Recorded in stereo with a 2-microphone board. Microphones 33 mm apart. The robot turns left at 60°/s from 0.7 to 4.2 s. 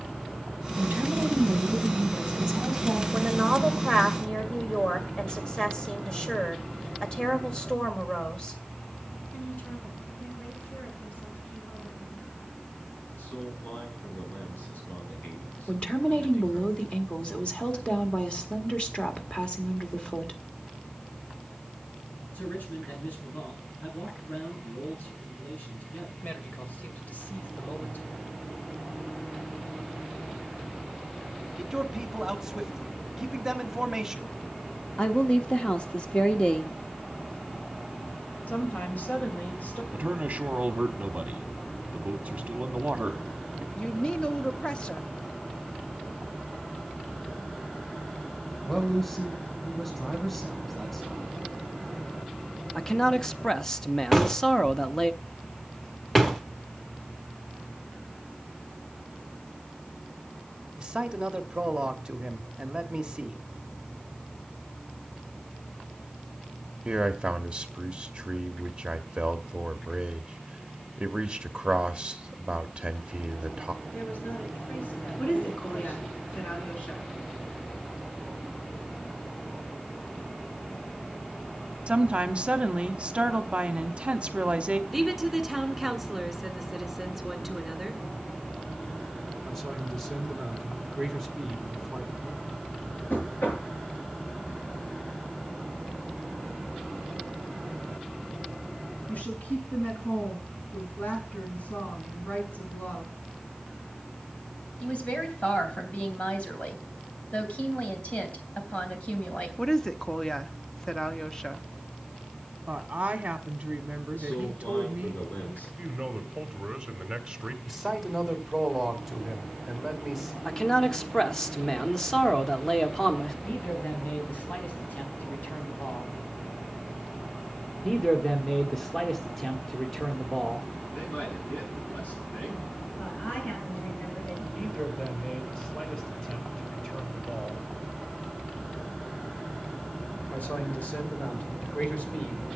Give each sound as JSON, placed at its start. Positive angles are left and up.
{"t": 0.8, "sound": "a woman speaking", "azimuth_deg": -60, "distance_m": 3.5}
{"t": 3.1, "sound": "a woman speaking", "azimuth_deg": -145, "distance_m": 2.0}
{"t": 9.3, "sound": "a woman speaking", "side_deg": 75, "distance_m": 6.5}
{"t": 13.1, "sound": "a man speaking", "side_deg": 80, "distance_m": 5.5}
{"t": 15.7, "sound": "a woman speaking", "side_deg": 35, "distance_m": 1.7}
{"t": 22.3, "sound": "a man speaking", "side_deg": 80, "distance_m": 7.5}
{"t": 26.2, "sound": "a man speaking", "side_deg": 65, "distance_m": 2.5}
{"t": 31.6, "sound": "a man speaking", "side_deg": -15, "distance_m": 1.2}
{"t": 35.0, "sound": "a woman speaking", "side_deg": 35, "distance_m": 0.9}
{"t": 38.5, "sound": "a woman speaking", "side_deg": 65, "distance_m": 2.5}
{"t": 39.9, "sound": "a man speaking", "side_deg": -45, "distance_m": 0.8}
{"t": 43.8, "sound": "a woman speaking", "side_deg": 35, "distance_m": 0.7}
{"t": 48.6, "sound": "a man speaking", "side_deg": 5, "distance_m": 4.0}
{"t": 52.8, "sound": "a man speaking", "side_deg": 20, "distance_m": 0.6}
{"t": 54.1, "sound": "a door slam", "side_deg": 10, "distance_m": 1.3}
{"t": 60.8, "sound": "a man speaking", "side_deg": -20, "distance_m": 1.1}
{"t": 66.8, "sound": "a man speaking", "side_deg": -20, "distance_m": 0.8}
{"t": 73.8, "sound": "a woman speaking", "side_deg": 70, "distance_m": 8.0}
{"t": 75.2, "sound": "a woman speaking", "side_deg": 50, "distance_m": 5.0}
{"t": 81.9, "sound": "a woman speaking", "side_deg": -35, "distance_m": 0.9}
{"t": 84.9, "sound": "a woman speaking", "side_deg": -5, "distance_m": 2.0}
{"t": 89.5, "sound": "a man speaking", "side_deg": 10, "distance_m": 1.7}
{"t": 93.1, "sound": "knocking", "side_deg": 65, "distance_m": 6.5}
{"t": 99.1, "sound": "a woman speaking", "side_deg": 60, "distance_m": 5.0}
{"t": 104.8, "sound": "a woman speaking", "side_deg": 45, "distance_m": 3.0}
{"t": 109.6, "sound": "a woman speaking", "side_deg": 20, "distance_m": 0.6}
{"t": 112.7, "sound": "a woman speaking", "side_deg": -45, "distance_m": 1.0}
{"t": 114.1, "sound": "a man speaking", "side_deg": 60, "distance_m": 6.5}
{"t": 115.8, "sound": "a man speaking", "side_deg": -20, "distance_m": 1.5}
{"t": 117.7, "sound": "a man speaking", "side_deg": -5, "distance_m": 2.5}
{"t": 120.5, "sound": "a man speaking", "side_deg": 20, "distance_m": 1.1}
{"t": 123.4, "sound": "a man speaking", "side_deg": 60, "distance_m": 3.5}
{"t": 127.8, "sound": "a man speaking", "side_deg": 10, "distance_m": 1.2}
{"t": 130.9, "sound": "a man speaking", "side_deg": 70, "distance_m": 7.5}
{"t": 133.0, "sound": "a woman speaking", "side_deg": 55, "distance_m": 6.0}
{"t": 134.5, "sound": "a man speaking", "side_deg": 25, "distance_m": 3.0}
{"t": 140.3, "sound": "a man speaking", "side_deg": 55, "distance_m": 2.5}